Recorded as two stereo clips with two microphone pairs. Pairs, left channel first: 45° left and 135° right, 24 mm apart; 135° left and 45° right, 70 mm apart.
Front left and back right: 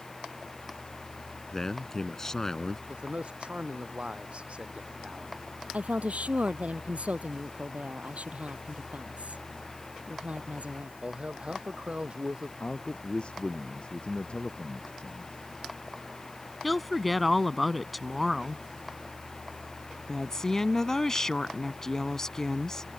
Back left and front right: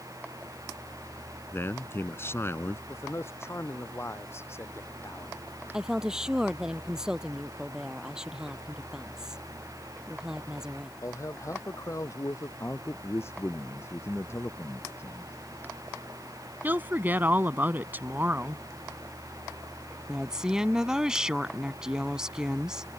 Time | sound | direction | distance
1.5 | a man speaking | 100° left | ?
2.9 | a man speaking | 175° right | ?
5.7 | a woman speaking | 125° right | ?
11.0 | a man speaking | 175° left | ?
12.6 | a man speaking | 80° left | ?
16.6 | a woman speaking | 45° right | ?
20.1 | a woman speaking | 20° left | ?